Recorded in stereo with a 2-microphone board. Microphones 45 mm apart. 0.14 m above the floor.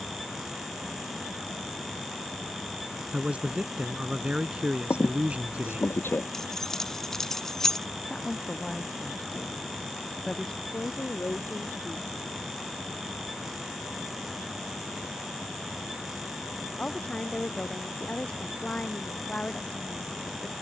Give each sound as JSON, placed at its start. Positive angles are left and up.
{"t": 3.1, "sound": "a man speaking", "side_deg": -30}
{"t": 4.9, "sound": "a squeak", "side_deg": 55}
{"t": 6.3, "sound": "keys jangling", "side_deg": 10}
{"t": 8.1, "sound": "a woman speaking", "side_deg": 10}
{"t": 10.7, "sound": "a woman speaking", "side_deg": 40}
{"t": 16.8, "sound": "a woman speaking", "side_deg": 20}